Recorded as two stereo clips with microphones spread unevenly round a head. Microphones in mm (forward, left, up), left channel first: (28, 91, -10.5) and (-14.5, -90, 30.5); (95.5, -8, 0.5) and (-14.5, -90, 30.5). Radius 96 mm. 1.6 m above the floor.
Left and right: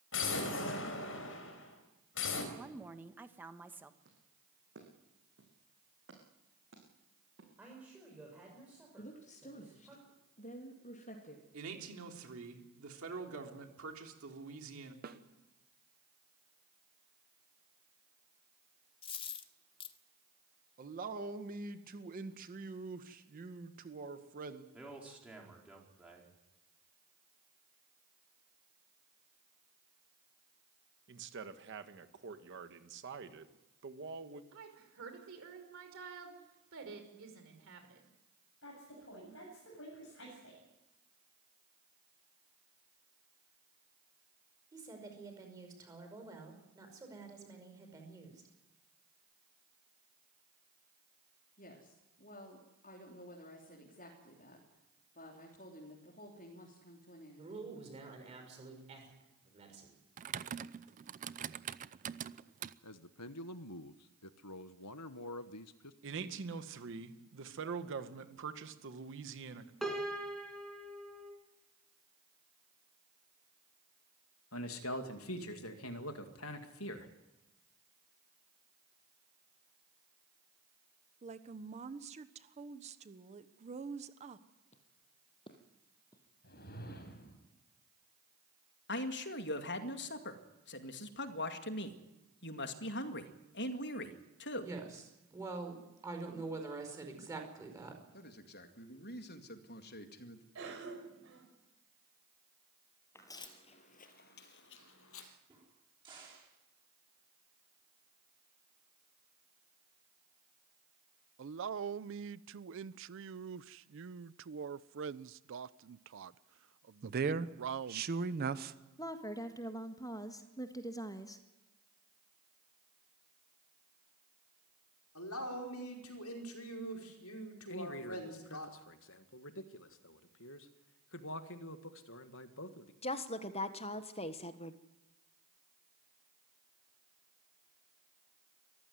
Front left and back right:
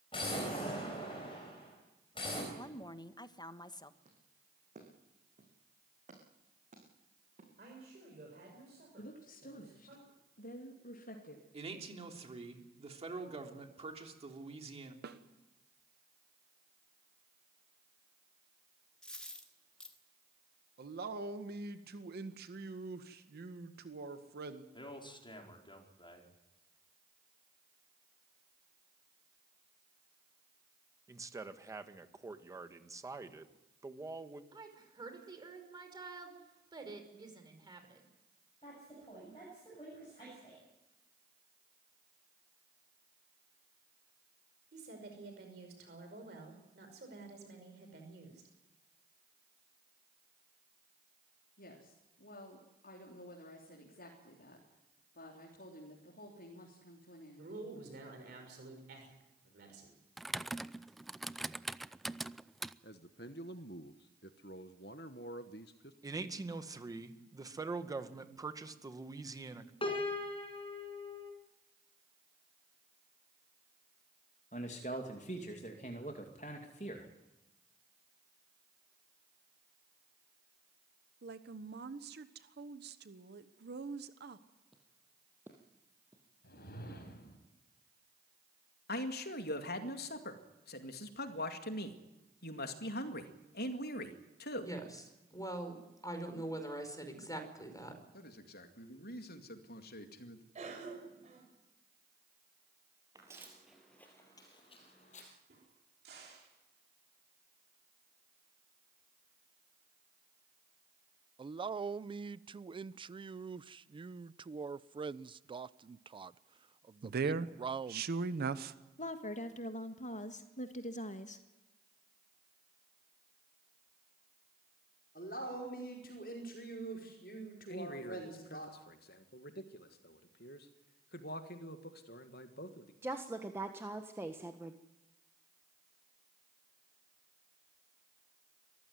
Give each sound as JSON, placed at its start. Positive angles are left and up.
{"t": 0.1, "sound": "an explosion", "azimuth_deg": 105, "distance_m": 4.0}
{"t": 2.5, "sound": "a woman speaking", "azimuth_deg": -25, "distance_m": 1.4}
{"t": 4.0, "sound": "footsteps", "azimuth_deg": -115, "distance_m": 6.0}
{"t": 7.6, "sound": "a man speaking", "azimuth_deg": 175, "distance_m": 5.0}
{"t": 9.0, "sound": "a woman speaking", "azimuth_deg": 25, "distance_m": 3.0}
{"t": 11.5, "sound": "a man speaking", "azimuth_deg": -100, "distance_m": 3.5}
{"t": 15.0, "sound": "a snare drum", "azimuth_deg": -150, "distance_m": 1.4}
{"t": 19.0, "sound": "a dropped coin", "azimuth_deg": 140, "distance_m": 1.1}
{"t": 20.8, "sound": "a man speaking", "azimuth_deg": -150, "distance_m": 1.7}
{"t": 24.7, "sound": "a man speaking", "azimuth_deg": -20, "distance_m": 4.5}
{"t": 31.1, "sound": "a man speaking", "azimuth_deg": -75, "distance_m": 1.8}
{"t": 34.5, "sound": "a woman speaking", "azimuth_deg": -85, "distance_m": 5.5}
{"t": 38.6, "sound": "a woman speaking", "azimuth_deg": 105, "distance_m": 8.5}
{"t": 44.7, "sound": "a woman speaking", "azimuth_deg": -175, "distance_m": 5.5}
{"t": 51.6, "sound": "a woman speaking", "azimuth_deg": 25, "distance_m": 3.5}
{"t": 57.4, "sound": "a man speaking", "azimuth_deg": -160, "distance_m": 6.5}
{"t": 60.2, "sound": "typing on a keyboard", "azimuth_deg": -55, "distance_m": 0.7}
{"t": 62.8, "sound": "a man speaking", "azimuth_deg": 75, "distance_m": 1.0}
{"t": 66.0, "sound": "a man speaking", "azimuth_deg": -80, "distance_m": 1.9}
{"t": 69.8, "sound": "a piano", "azimuth_deg": -15, "distance_m": 3.0}
{"t": 74.5, "sound": "a man speaking", "azimuth_deg": 90, "distance_m": 2.0}
{"t": 81.2, "sound": "a woman speaking", "azimuth_deg": -160, "distance_m": 1.2}
{"t": 84.7, "sound": "footsteps", "azimuth_deg": 135, "distance_m": 2.5}
{"t": 86.4, "sound": "a whoosh", "azimuth_deg": 35, "distance_m": 4.5}
{"t": 88.9, "sound": "a man speaking", "azimuth_deg": 45, "distance_m": 2.0}
{"t": 94.6, "sound": "a woman speaking", "azimuth_deg": -30, "distance_m": 5.0}
{"t": 98.1, "sound": "a man speaking", "azimuth_deg": 40, "distance_m": 2.0}
{"t": 100.5, "sound": "a cough", "azimuth_deg": -115, "distance_m": 6.0}
{"t": 103.2, "sound": "footsteps", "azimuth_deg": 160, "distance_m": 2.5}
{"t": 105.5, "sound": "a crack", "azimuth_deg": -170, "distance_m": 5.0}
{"t": 111.4, "sound": "a man speaking", "azimuth_deg": -95, "distance_m": 0.7}
{"t": 117.0, "sound": "a man speaking", "azimuth_deg": -145, "distance_m": 1.0}
{"t": 119.0, "sound": "a woman speaking", "azimuth_deg": 0, "distance_m": 1.6}
{"t": 125.2, "sound": "a man speaking", "azimuth_deg": 80, "distance_m": 5.0}
{"t": 127.7, "sound": "a man speaking", "azimuth_deg": 55, "distance_m": 1.8}
{"t": 133.0, "sound": "a woman speaking", "azimuth_deg": 140, "distance_m": 1.4}